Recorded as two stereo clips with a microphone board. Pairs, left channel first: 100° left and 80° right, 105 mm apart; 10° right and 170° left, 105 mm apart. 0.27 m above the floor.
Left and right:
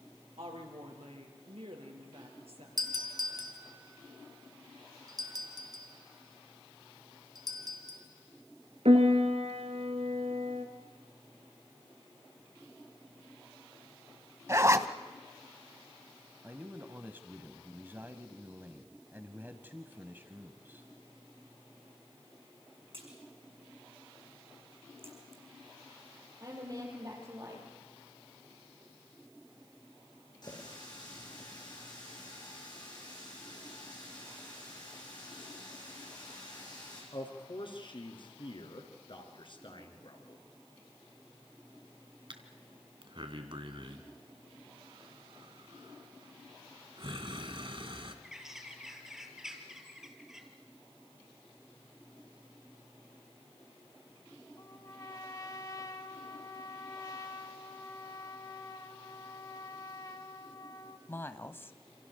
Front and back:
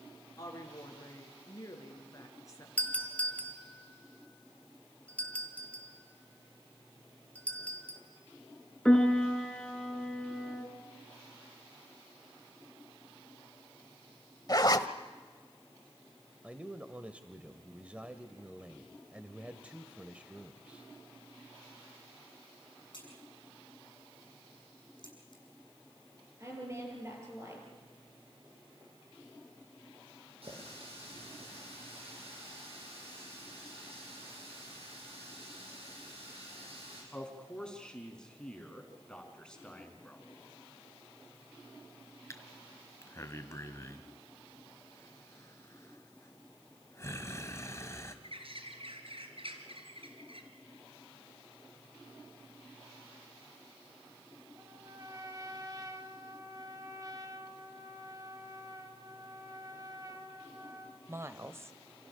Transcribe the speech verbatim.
our reward lay nearly back acceptable. I knew an honest widow who resided in a lane and who had two furnished rooms. I am a man come back to life. Of course she's here, Doctor Stein grumbled. Heavy breathing. Miles,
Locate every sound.
0.4 s a woman speaking: 65° right, 4.5 m
2.8 s a doorbell: 80° right, 2 m
8.8 s a piano: 90° right, 1.9 m
14.5 s a zipper: 35° right, 1.0 m
16.4 s a man speaking: 125° right, 1.1 m
22.9 s a crack: 55° right, 7 m
26.4 s a woman speaking: 130° right, 8.5 m
30.4 s a running tap: 145° left, 9 m
37.1 s a man speaking: 70° left, 4 m
42.3 s breathing: 65° right, 1.6 m
48.2 s a bird: 165° right, 3 m
54.6 s a trumpet: 135° left, 1.9 m
61.1 s a woman speaking: 140° left, 1.0 m